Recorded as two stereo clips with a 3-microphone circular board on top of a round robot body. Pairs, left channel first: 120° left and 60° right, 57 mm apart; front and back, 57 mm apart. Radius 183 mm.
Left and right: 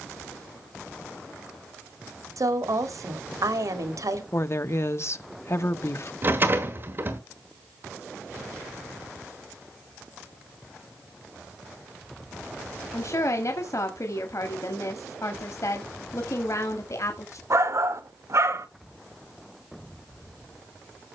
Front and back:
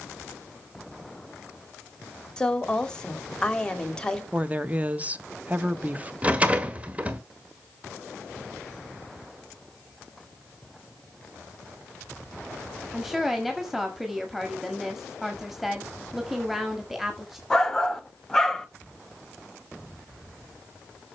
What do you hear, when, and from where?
2.4 s a woman speaking: 75° right, 2.5 m
4.3 s a woman speaking: 125° left, 1.2 m
6.2 s a rattle: 115° right, 1.5 m
12.9 s a woman speaking: 95° left, 1.7 m
17.5 s a shout: 80° right, 1.9 m